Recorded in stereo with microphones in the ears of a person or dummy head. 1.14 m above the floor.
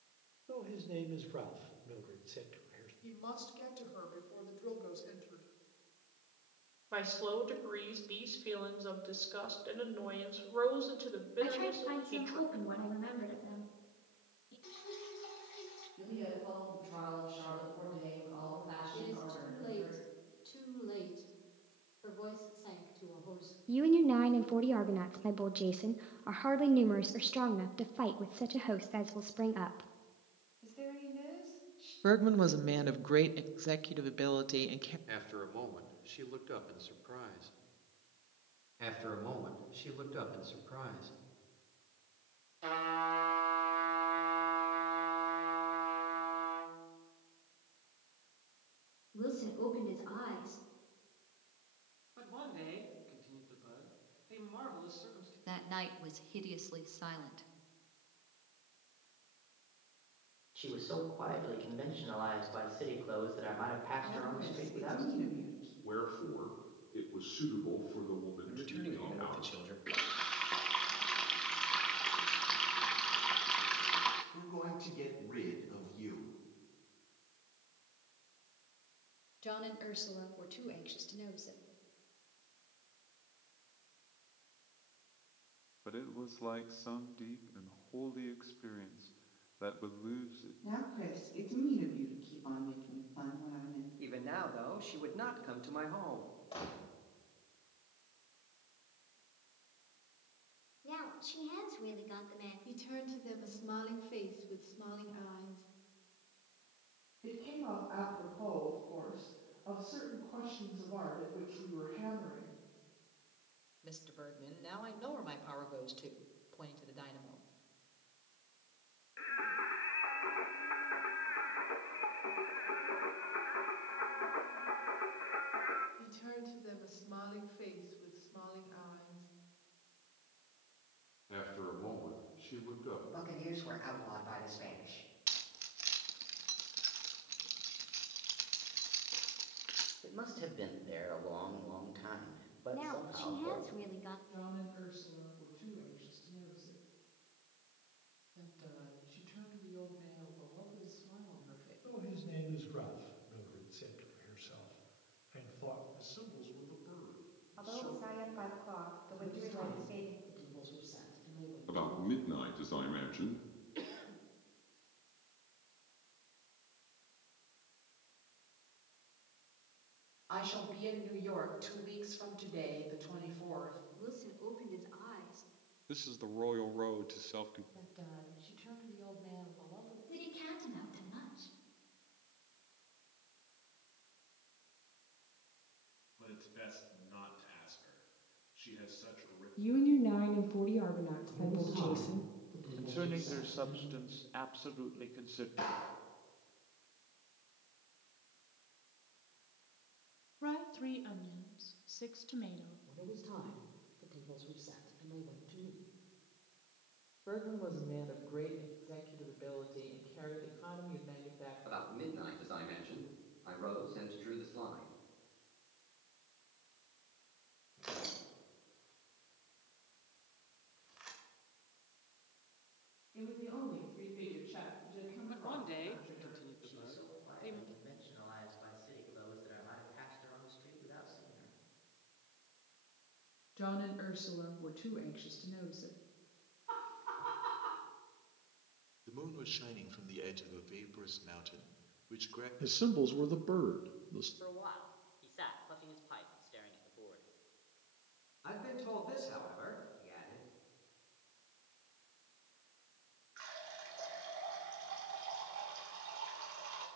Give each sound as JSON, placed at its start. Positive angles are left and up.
{"t": 0.5, "sound": "a man speaking", "side_deg": -40, "distance_m": 1.2}
{"t": 3.0, "sound": "a woman speaking", "side_deg": 70, "distance_m": 2.5}
{"t": 6.9, "sound": "a woman speaking", "side_deg": -10, "distance_m": 1.7}
{"t": 11.4, "sound": "a woman speaking", "side_deg": 65, "distance_m": 7.0}
{"t": 14.6, "sound": "dripping", "side_deg": 65, "distance_m": 4.0}
{"t": 16.0, "sound": "a woman speaking", "side_deg": -35, "distance_m": 7.5}
{"t": 18.9, "sound": "a woman speaking", "side_deg": 25, "distance_m": 2.5}
{"t": 23.7, "sound": "a woman speaking", "side_deg": -5, "distance_m": 0.5}
{"t": 30.6, "sound": "a woman speaking", "side_deg": 0, "distance_m": 6.0}
{"t": 32.0, "sound": "a woman speaking", "side_deg": -55, "distance_m": 0.5}
{"t": 35.1, "sound": "a man speaking", "side_deg": -50, "distance_m": 1.1}
{"t": 38.8, "sound": "a man speaking", "side_deg": -15, "distance_m": 4.5}
{"t": 42.6, "sound": "a trumpet", "side_deg": -35, "distance_m": 2.5}
{"t": 49.1, "sound": "a woman speaking", "side_deg": 80, "distance_m": 1.8}
{"t": 52.2, "sound": "a man speaking", "side_deg": -75, "distance_m": 2.0}
{"t": 55.5, "sound": "a woman speaking", "side_deg": -85, "distance_m": 1.1}
{"t": 60.5, "sound": "a man speaking", "side_deg": -10, "distance_m": 3.0}
{"t": 64.0, "sound": "a woman speaking", "side_deg": 50, "distance_m": 6.5}
{"t": 65.8, "sound": "a man speaking", "side_deg": 70, "distance_m": 2.0}
{"t": 68.5, "sound": "a man speaking", "side_deg": 5, "distance_m": 3.5}
{"t": 69.9, "sound": "a running tap", "side_deg": 0, "distance_m": 0.8}
{"t": 74.3, "sound": "a man speaking", "side_deg": 45, "distance_m": 3.5}
{"t": 79.4, "sound": "a woman speaking", "side_deg": 45, "distance_m": 1.7}
{"t": 85.8, "sound": "a man speaking", "side_deg": 10, "distance_m": 0.7}
{"t": 90.6, "sound": "a woman speaking", "side_deg": 30, "distance_m": 6.5}
{"t": 94.0, "sound": "a man speaking", "side_deg": -50, "distance_m": 1.4}
{"t": 96.5, "sound": "a gunshot", "side_deg": 25, "distance_m": 1.6}
{"t": 100.8, "sound": "a woman speaking", "side_deg": 65, "distance_m": 2.0}
{"t": 102.7, "sound": "a woman speaking", "side_deg": 50, "distance_m": 2.0}
{"t": 107.2, "sound": "a woman speaking", "side_deg": -25, "distance_m": 5.5}
{"t": 113.8, "sound": "a woman speaking", "side_deg": 5, "distance_m": 1.8}
{"t": 119.2, "sound": "singing", "side_deg": 75, "distance_m": 0.8}
{"t": 126.0, "sound": "a woman speaking", "side_deg": 80, "distance_m": 2.5}
{"t": 131.3, "sound": "a man speaking", "side_deg": 30, "distance_m": 3.5}
{"t": 133.1, "sound": "a man speaking", "side_deg": 15, "distance_m": 6.0}
{"t": 135.3, "sound": "keys jangling", "side_deg": -10, "distance_m": 0.9}
{"t": 140.0, "sound": "a man speaking", "side_deg": -30, "distance_m": 2.0}
{"t": 142.7, "sound": "a woman speaking", "side_deg": 15, "distance_m": 0.7}
{"t": 144.3, "sound": "a woman speaking", "side_deg": 20, "distance_m": 6.0}
{"t": 148.3, "sound": "a woman speaking", "side_deg": -75, "distance_m": 5.5}
{"t": 151.8, "sound": "a man speaking", "side_deg": 70, "distance_m": 3.0}
{"t": 155.9, "sound": "a man speaking", "side_deg": 85, "distance_m": 3.5}
{"t": 157.6, "sound": "a woman speaking", "side_deg": -15, "distance_m": 2.5}
{"t": 159.1, "sound": "a man speaking", "side_deg": 10, "distance_m": 7.0}
{"t": 161.7, "sound": "a man speaking", "side_deg": 60, "distance_m": 1.1}
{"t": 163.8, "sound": "a cough", "side_deg": -20, "distance_m": 3.5}
{"t": 170.3, "sound": "a woman speaking", "side_deg": -60, "distance_m": 2.5}
{"t": 173.9, "sound": "a woman speaking", "side_deg": -80, "distance_m": 2.5}
{"t": 175.9, "sound": "a man speaking", "side_deg": -40, "distance_m": 0.5}
{"t": 177.7, "sound": "a woman speaking", "side_deg": -5, "distance_m": 4.0}
{"t": 180.1, "sound": "a woman speaking", "side_deg": 55, "distance_m": 6.0}
{"t": 186.2, "sound": "a man speaking", "side_deg": 75, "distance_m": 5.0}
{"t": 189.6, "sound": "a woman speaking", "side_deg": 55, "distance_m": 0.9}
{"t": 191.2, "sound": "a man speaking", "side_deg": -40, "distance_m": 7.0}
{"t": 192.8, "sound": "a man speaking", "side_deg": -15, "distance_m": 0.8}
{"t": 195.6, "sound": "a clap", "side_deg": 70, "distance_m": 5.0}
{"t": 200.4, "sound": "a woman speaking", "side_deg": 60, "distance_m": 1.1}
{"t": 202.9, "sound": "a man speaking", "side_deg": -65, "distance_m": 2.0}
{"t": 207.3, "sound": "a woman speaking", "side_deg": 10, "distance_m": 1.9}
{"t": 211.7, "sound": "a man speaking", "side_deg": -55, "distance_m": 4.5}
{"t": 217.8, "sound": "tearing paper", "side_deg": -10, "distance_m": 1.9}
{"t": 223.1, "sound": "a woman speaking", "side_deg": 10, "distance_m": 6.5}
{"t": 225.3, "sound": "a man speaking", "side_deg": 50, "distance_m": 1.1}
{"t": 226.6, "sound": "a man speaking", "side_deg": 65, "distance_m": 6.0}
{"t": 233.6, "sound": "a woman speaking", "side_deg": 75, "distance_m": 1.1}
{"t": 236.7, "sound": "laughter", "side_deg": -65, "distance_m": 1.9}
{"t": 239.1, "sound": "a man speaking", "side_deg": -30, "distance_m": 1.2}
{"t": 242.6, "sound": "a man speaking", "side_deg": -45, "distance_m": 0.6}
{"t": 244.4, "sound": "a man speaking", "side_deg": 55, "distance_m": 1.2}
{"t": 248.4, "sound": "a man speaking", "side_deg": 60, "distance_m": 3.5}
{"t": 253.4, "sound": "a running tap", "side_deg": -75, "distance_m": 3.0}